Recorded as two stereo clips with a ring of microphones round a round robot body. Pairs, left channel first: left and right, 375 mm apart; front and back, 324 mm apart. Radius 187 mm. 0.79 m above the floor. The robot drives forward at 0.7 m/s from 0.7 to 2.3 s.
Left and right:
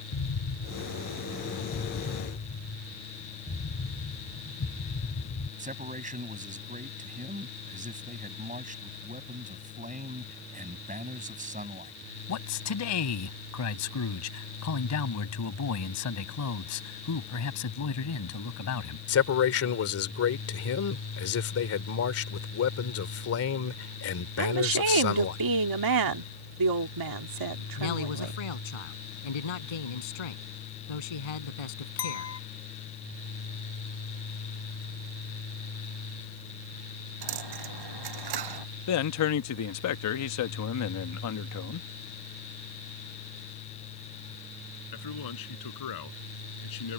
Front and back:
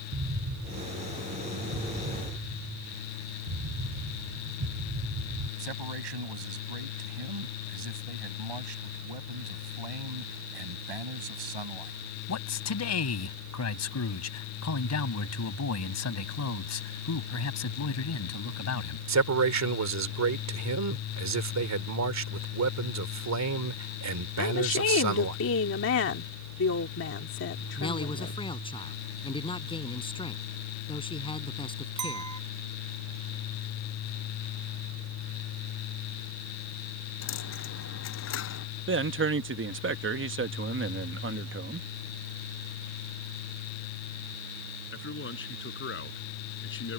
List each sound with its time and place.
0.1 s an explosion: 130° left; by 5.5 s 155° left
5.6 s a man speaking: 160° right
12.3 s a man speaking: 40° left
19.1 s a man speaking: 145° left
24.4 s a woman speaking: 55° right
27.8 s a man speaking: 75° left
32.0 s a clink: 145° left
37.2 s a dropped coin: 60° right
38.9 s a man speaking: 130° left
44.9 s a man speaking: 55° left